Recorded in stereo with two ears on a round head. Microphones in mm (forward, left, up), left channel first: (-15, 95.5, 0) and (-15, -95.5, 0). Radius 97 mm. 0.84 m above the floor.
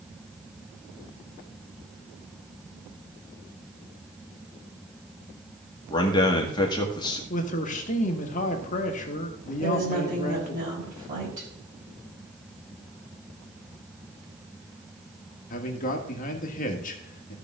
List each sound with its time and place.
5.9 s a man speaking: 20° left (ahead or behind), 1.7 m
7.3 s a man speaking: 35° left (ahead or behind), 1.4 m
9.6 s a woman speaking: 35° right (ahead or behind), 5.5 m
15.5 s a man speaking: 40° left (ahead or behind), 1.5 m